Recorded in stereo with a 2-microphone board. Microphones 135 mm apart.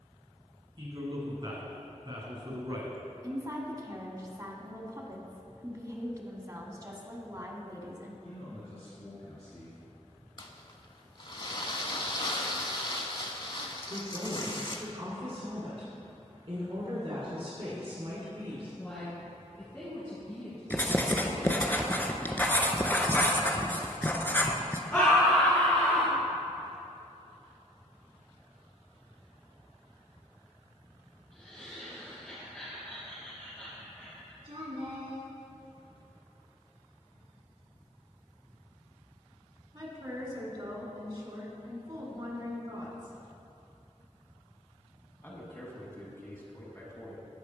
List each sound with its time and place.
0.8 s a man speaking: 40° right (ahead or behind), 2 m
3.2 s a woman speaking: 30° right (ahead or behind), 1.2 m
8.2 s a man speaking: 55° left (ahead or behind), 2.5 m
10.4 s crumpling: 40° left (ahead or behind), 0.6 m
13.9 s a woman speaking: 50° right (ahead or behind), 1.6 m
18.8 s a woman speaking: 15° left (ahead or behind), 2.5 m
20.7 s writing: 15° left (ahead or behind), 0.7 m
24.9 s a scream: 15° left (ahead or behind), 3 m
31.3 s laughter: 10° left (ahead or behind), 2.5 m
34.5 s a woman speaking: 50° right (ahead or behind), 2.5 m
39.7 s a woman speaking: 40° right (ahead or behind), 1.6 m
45.2 s a man speaking: 20° left (ahead or behind), 1.4 m